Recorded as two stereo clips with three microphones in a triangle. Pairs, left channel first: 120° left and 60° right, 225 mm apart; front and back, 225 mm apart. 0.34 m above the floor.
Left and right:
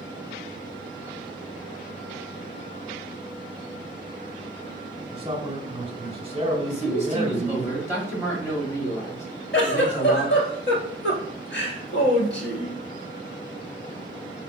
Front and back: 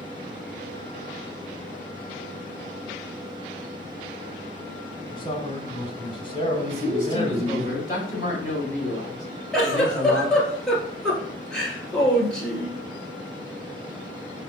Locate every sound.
5.1 s a man speaking: 40° right, 0.9 m
6.7 s a man speaking: 45° left, 1.9 m
9.5 s a giggle: 85° left, 1.4 m